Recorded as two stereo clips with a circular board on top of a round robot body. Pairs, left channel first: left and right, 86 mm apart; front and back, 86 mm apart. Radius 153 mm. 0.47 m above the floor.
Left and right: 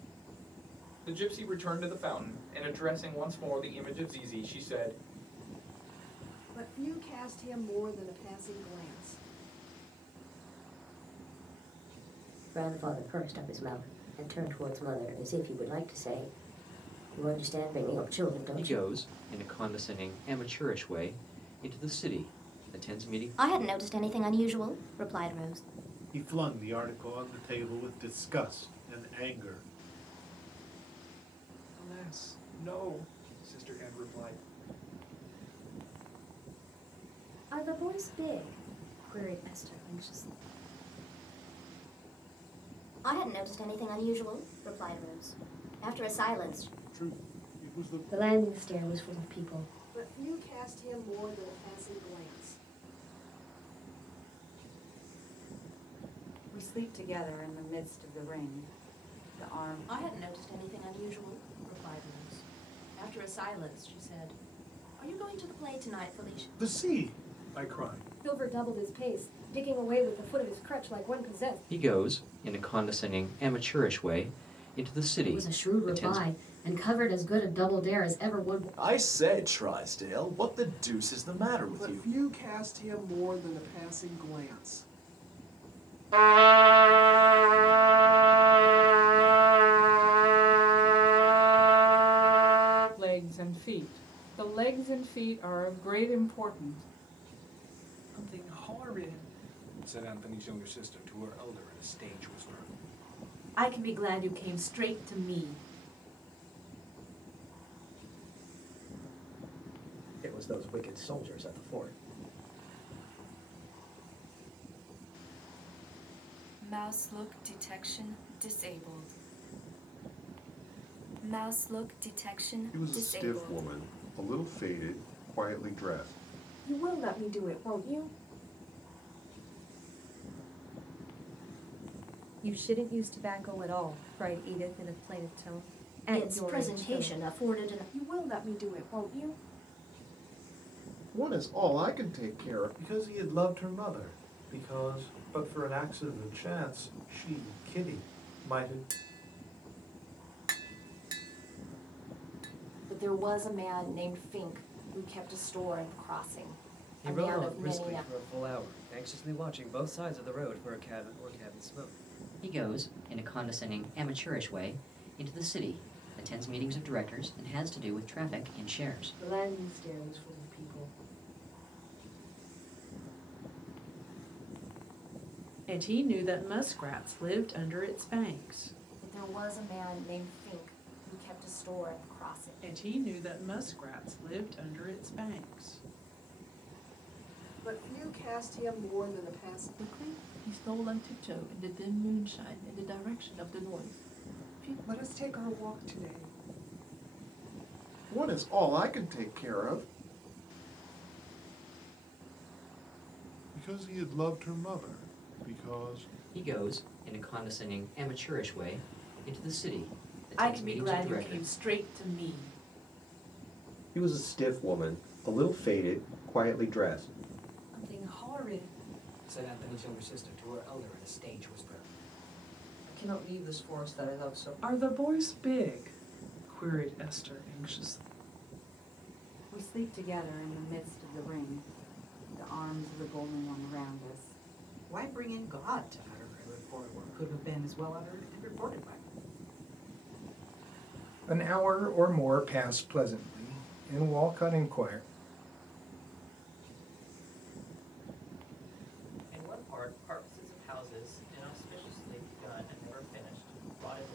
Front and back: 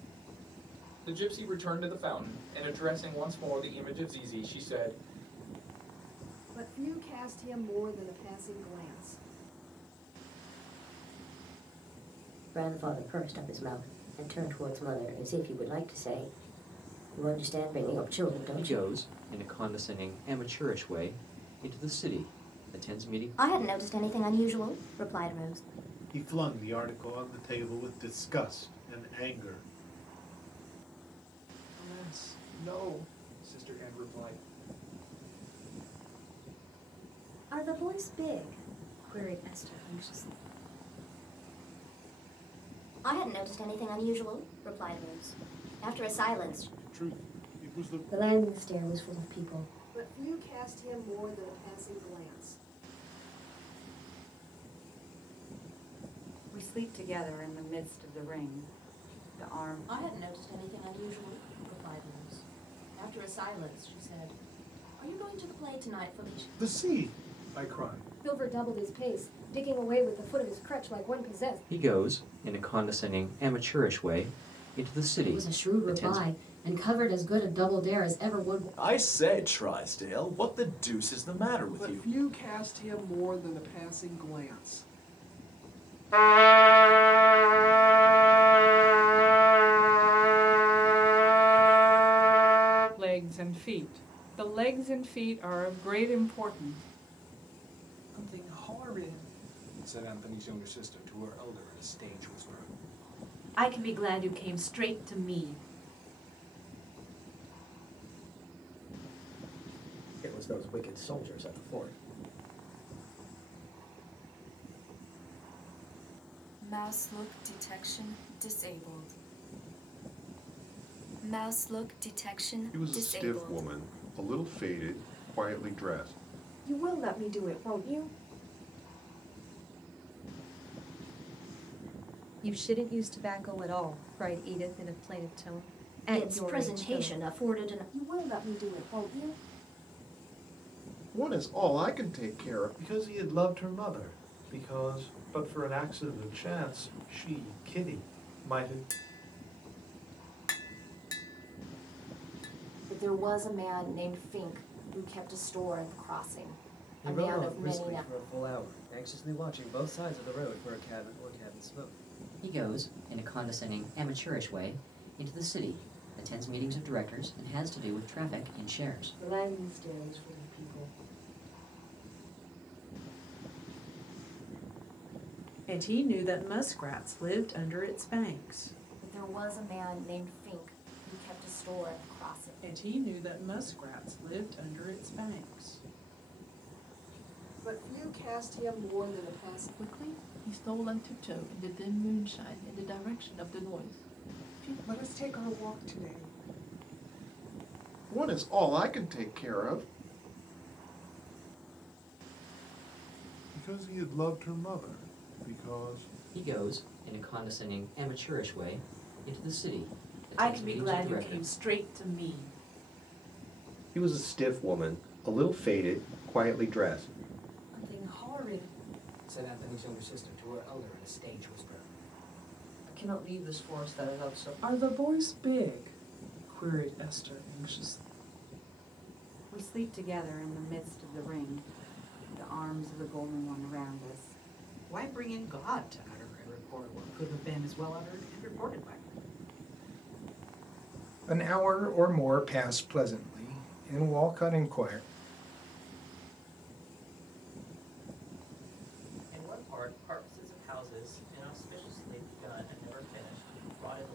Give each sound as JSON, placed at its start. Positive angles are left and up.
{"t": 1.1, "sound": "a man speaking", "azimuth_deg": -160, "distance_m": 1.8}
{"t": 6.5, "sound": "a woman speaking", "azimuth_deg": 150, "distance_m": 0.9}
{"t": 12.6, "sound": "a woman speaking", "azimuth_deg": -130, "distance_m": 1.1}
{"t": 18.6, "sound": "a man speaking", "azimuth_deg": 160, "distance_m": 1.1}
{"t": 23.4, "sound": "a woman speaking", "azimuth_deg": -10, "distance_m": 0.7}
{"t": 26.1, "sound": "a man speaking", "azimuth_deg": -30, "distance_m": 1.0}
{"t": 31.8, "sound": "a man speaking", "azimuth_deg": 165, "distance_m": 1.9}
{"t": 37.5, "sound": "a woman speaking", "azimuth_deg": -130, "distance_m": 1.0}
{"t": 43.0, "sound": "a woman speaking", "azimuth_deg": 50, "distance_m": 1.2}
{"t": 46.8, "sound": "a man speaking", "azimuth_deg": 90, "distance_m": 0.9}
{"t": 48.1, "sound": "a woman speaking", "azimuth_deg": -165, "distance_m": 1.3}
{"t": 49.9, "sound": "a woman speaking", "azimuth_deg": 145, "distance_m": 1.5}
{"t": 56.5, "sound": "a woman speaking", "azimuth_deg": 60, "distance_m": 1.2}
{"t": 59.9, "sound": "a woman speaking", "azimuth_deg": -175, "distance_m": 1.6}
{"t": 66.6, "sound": "a man speaking", "azimuth_deg": 175, "distance_m": 1.4}
{"t": 68.2, "sound": "a woman speaking", "azimuth_deg": 35, "distance_m": 1.3}
{"t": 71.7, "sound": "a man speaking", "azimuth_deg": 165, "distance_m": 1.1}
{"t": 75.2, "sound": "a woman speaking", "azimuth_deg": 150, "distance_m": 2.5}
{"t": 78.8, "sound": "a man speaking", "azimuth_deg": -50, "distance_m": 0.9}
{"t": 81.8, "sound": "a woman speaking", "azimuth_deg": -60, "distance_m": 0.9}
{"t": 86.1, "sound": "a trumpet", "azimuth_deg": -65, "distance_m": 0.6}
{"t": 93.0, "sound": "a woman speaking", "azimuth_deg": 95, "distance_m": 0.9}
{"t": 98.1, "sound": "a man speaking", "azimuth_deg": -155, "distance_m": 1.2}
{"t": 103.6, "sound": "a woman speaking", "azimuth_deg": -105, "distance_m": 1.2}
{"t": 110.2, "sound": "a man speaking", "azimuth_deg": -20, "distance_m": 1.2}
{"t": 116.6, "sound": "a woman speaking", "azimuth_deg": -20, "distance_m": 1.1}
{"t": 121.2, "sound": "a woman speaking", "azimuth_deg": -95, "distance_m": 0.8}
{"t": 122.7, "sound": "a man speaking", "azimuth_deg": 105, "distance_m": 0.9}
{"t": 126.7, "sound": "a woman speaking", "azimuth_deg": 90, "distance_m": 1.3}
{"t": 132.4, "sound": "a woman speaking", "azimuth_deg": -105, "distance_m": 0.7}
{"t": 136.1, "sound": "a woman speaking", "azimuth_deg": 110, "distance_m": 1.0}
{"t": 137.9, "sound": "a woman speaking", "azimuth_deg": 175, "distance_m": 1.1}
{"t": 141.1, "sound": "a man speaking", "azimuth_deg": -95, "distance_m": 0.8}
{"t": 142.8, "sound": "a man speaking", "azimuth_deg": -115, "distance_m": 1.5}
{"t": 148.9, "sound": "tapping", "azimuth_deg": -45, "distance_m": 0.6}
{"t": 152.9, "sound": "a woman speaking", "azimuth_deg": -155, "distance_m": 1.5}
{"t": 157.0, "sound": "a man speaking", "azimuth_deg": -5, "distance_m": 0.9}
{"t": 162.4, "sound": "a man speaking", "azimuth_deg": -165, "distance_m": 1.1}
{"t": 169.2, "sound": "a woman speaking", "azimuth_deg": -160, "distance_m": 2.0}
{"t": 175.7, "sound": "a woman speaking", "azimuth_deg": -35, "distance_m": 0.9}
{"t": 179.0, "sound": "a woman speaking", "azimuth_deg": 130, "distance_m": 1.1}
{"t": 182.6, "sound": "a woman speaking", "azimuth_deg": -170, "distance_m": 1.1}
{"t": 187.6, "sound": "a woman speaking", "azimuth_deg": 145, "distance_m": 2.5}
{"t": 189.8, "sound": "a woman speaking", "azimuth_deg": -50, "distance_m": 0.7}
{"t": 194.8, "sound": "a woman speaking", "azimuth_deg": -45, "distance_m": 1.1}
{"t": 198.1, "sound": "a man speaking", "azimuth_deg": -115, "distance_m": 1.0}
{"t": 203.6, "sound": "a man speaking", "azimuth_deg": -5, "distance_m": 0.7}
{"t": 206.3, "sound": "a man speaking", "azimuth_deg": 180, "distance_m": 1.9}
{"t": 210.4, "sound": "a woman speaking", "azimuth_deg": -150, "distance_m": 1.6}
{"t": 213.9, "sound": "a man speaking", "azimuth_deg": 105, "distance_m": 0.8}
{"t": 217.7, "sound": "a man speaking", "azimuth_deg": -165, "distance_m": 2.0}
{"t": 222.9, "sound": "a woman speaking", "azimuth_deg": 120, "distance_m": 1.7}
{"t": 224.6, "sound": "a woman speaking", "azimuth_deg": -170, "distance_m": 1.1}
{"t": 229.5, "sound": "a woman speaking", "azimuth_deg": 85, "distance_m": 1.3}
{"t": 234.9, "sound": "a man speaking", "azimuth_deg": -80, "distance_m": 1.6}
{"t": 241.3, "sound": "a man speaking", "azimuth_deg": -95, "distance_m": 0.7}
{"t": 249.3, "sound": "a man speaking", "azimuth_deg": 150, "distance_m": 2.5}